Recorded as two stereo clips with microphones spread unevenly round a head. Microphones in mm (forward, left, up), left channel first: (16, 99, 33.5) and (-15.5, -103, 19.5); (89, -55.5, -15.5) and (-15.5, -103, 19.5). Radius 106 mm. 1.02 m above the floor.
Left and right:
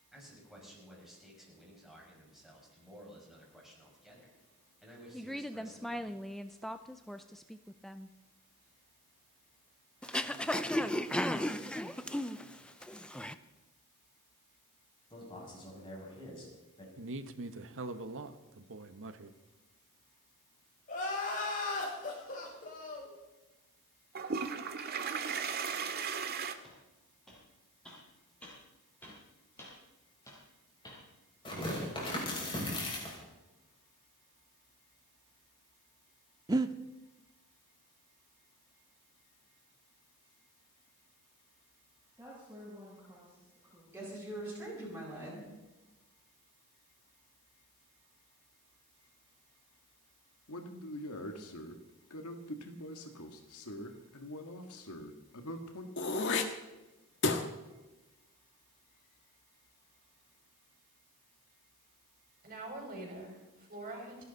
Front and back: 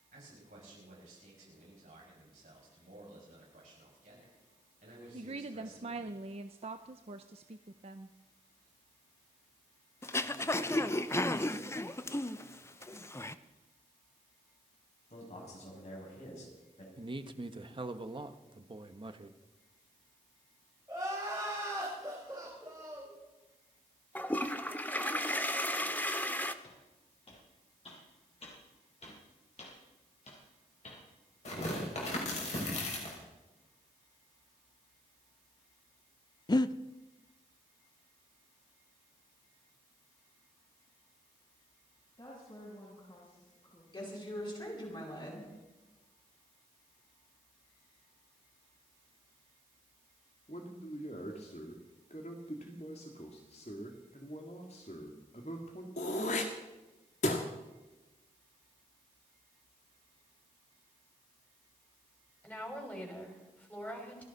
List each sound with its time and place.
0.1 s a man speaking: 175° left, 6 m
5.1 s a woman speaking: 175° left, 0.5 m
10.0 s throat clearing: 5° right, 0.7 m
15.1 s a man speaking: 15° left, 6.5 m
17.0 s a man speaking: 110° right, 1.3 m
20.9 s crying: 130° left, 4.5 m
24.1 s a toilet flushing: 55° right, 1.2 m
26.6 s footsteps: 10° right, 8.5 m; by 31.0 s 10° left, 6.5 m
31.4 s tearing paper: 15° left, 6 m
36.5 s breathing: 30° right, 0.6 m
42.2 s a woman speaking: 20° right, 8 m
43.9 s a woman speaking: 20° right, 9 m
50.5 s a man speaking: 70° left, 1.7 m
56.0 s throat clearing: 50° left, 1.6 m
62.4 s a woman speaking: 50° right, 5.5 m